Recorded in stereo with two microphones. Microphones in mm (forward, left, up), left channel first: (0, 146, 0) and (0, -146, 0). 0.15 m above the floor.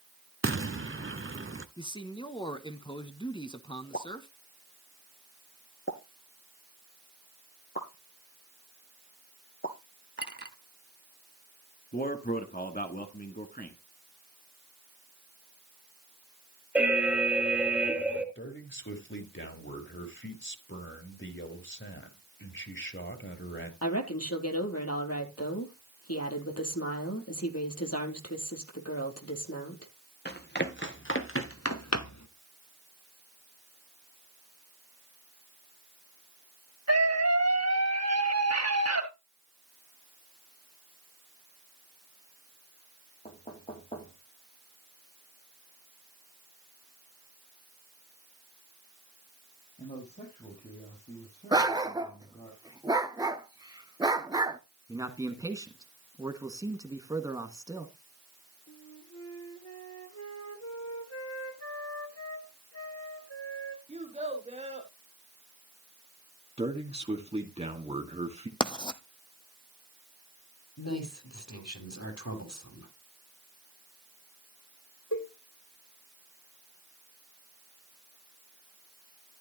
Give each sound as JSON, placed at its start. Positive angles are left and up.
{"t": 0.4, "sound": "an explosion", "side_deg": -45, "distance_m": 0.9}
{"t": 1.8, "sound": "a man speaking", "side_deg": 15, "distance_m": 1.2}
{"t": 3.9, "sound": "a pop", "side_deg": 45, "distance_m": 2.0}
{"t": 10.2, "sound": "a clink", "side_deg": -35, "distance_m": 1.1}
{"t": 11.9, "sound": "a man speaking", "side_deg": 35, "distance_m": 1.8}
{"t": 16.8, "sound": "an alarm", "side_deg": -5, "distance_m": 2.0}
{"t": 18.4, "sound": "a man speaking", "side_deg": 45, "distance_m": 3.0}
{"t": 23.8, "sound": "a woman speaking", "side_deg": 60, "distance_m": 3.5}
{"t": 30.2, "sound": "running footsteps", "side_deg": 35, "distance_m": 4.0}
{"t": 36.9, "sound": "a scream", "side_deg": -65, "distance_m": 3.0}
{"t": 43.2, "sound": "knocking", "side_deg": 30, "distance_m": 4.0}
{"t": 49.8, "sound": "a man speaking", "side_deg": 25, "distance_m": 5.0}
{"t": 51.5, "sound": "a dog barking", "side_deg": -15, "distance_m": 1.1}
{"t": 54.9, "sound": "a man speaking", "side_deg": -10, "distance_m": 1.6}
{"t": 58.7, "sound": "a flute", "side_deg": 55, "distance_m": 3.0}
{"t": 63.9, "sound": "a child speaking", "side_deg": -25, "distance_m": 6.5}
{"t": 66.6, "sound": "a man speaking", "side_deg": -25, "distance_m": 1.7}
{"t": 68.6, "sound": "writing", "side_deg": 15, "distance_m": 1.4}
{"t": 70.8, "sound": "a man speaking", "side_deg": 65, "distance_m": 5.0}
{"t": 75.1, "sound": "a cowbell", "side_deg": 75, "distance_m": 6.5}